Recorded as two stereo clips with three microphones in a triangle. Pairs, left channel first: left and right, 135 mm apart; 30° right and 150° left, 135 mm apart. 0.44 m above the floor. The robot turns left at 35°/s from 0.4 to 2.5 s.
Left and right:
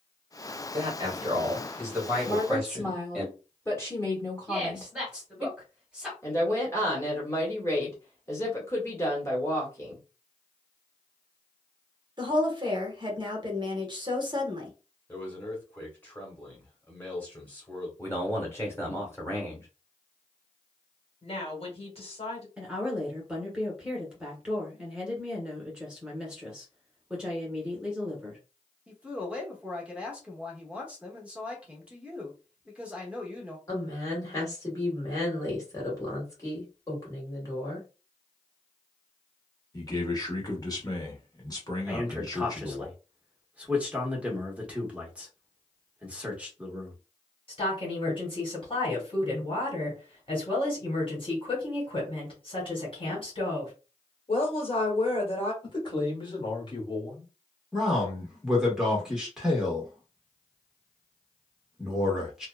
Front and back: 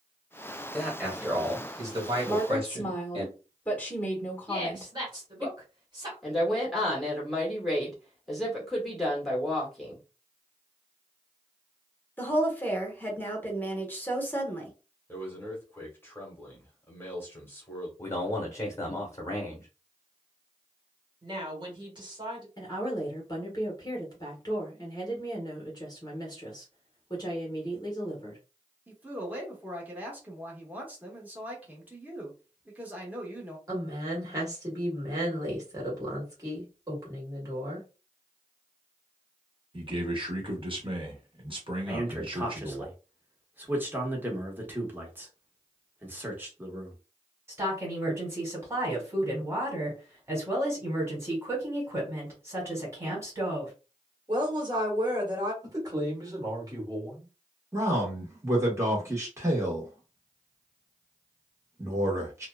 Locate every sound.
0.7 s a man speaking: 115° right, 1.5 m; by 3.3 s 175° right, 1.5 m
2.3 s a woman speaking: 45° left, 1.0 m; by 5.5 s 35° left, 1.0 m
4.5 s a woman speaking: 170° right, 1.8 m
6.2 s a woman speaking: 60° left, 1.2 m
12.2 s a woman speaking: 95° right, 0.9 m
15.1 s a man speaking: 25° left, 1.3 m
18.0 s a man speaking: 30° left, 1.0 m
21.2 s a woman speaking: 105° left, 1.3 m
22.6 s a woman speaking: 10° right, 1.4 m
28.9 s a man speaking: 155° right, 0.9 m
33.7 s a woman speaking: 125° left, 1.5 m
39.7 s a man speaking: 135° left, 0.9 m
41.9 s a man speaking: 155° right, 0.8 m
47.5 s a woman speaking: 90° left, 1.6 m
54.3 s a woman speaking: 110° left, 1.2 m
55.6 s a man speaking: 105° left, 1.3 m
57.7 s a man speaking: 170° right, 0.8 m